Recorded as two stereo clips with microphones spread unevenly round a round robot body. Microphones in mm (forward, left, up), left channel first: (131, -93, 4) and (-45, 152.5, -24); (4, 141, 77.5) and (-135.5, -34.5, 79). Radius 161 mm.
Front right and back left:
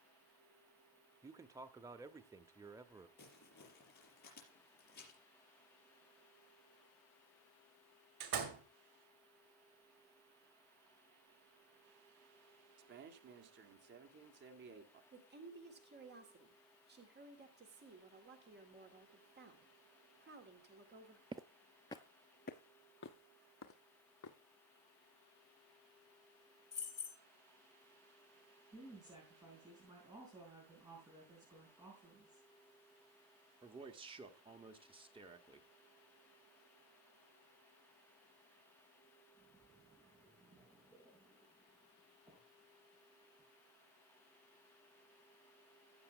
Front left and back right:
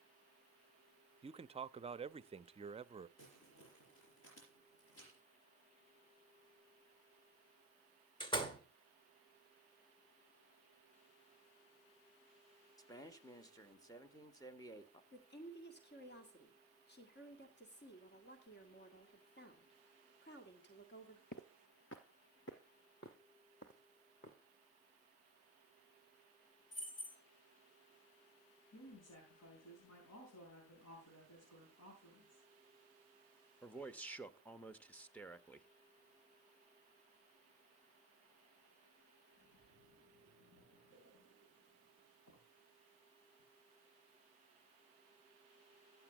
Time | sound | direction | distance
1.2 | a man speaking | 175° right | 0.6 m
3.2 | crumpling | 5° left | 4.5 m
8.2 | a door slam | 120° left | 2.0 m
12.8 | a man speaking | 120° left | 1.3 m
15.1 | a woman speaking | 80° left | 1.8 m
21.3 | footsteps | 50° left | 0.6 m
26.7 | keys jangling | 5° left | 1.0 m
28.7 | a woman speaking | 45° left | 5 m
33.6 | a man speaking | 125° left | 0.9 m
39.3 | a splash | 50° left | 4 m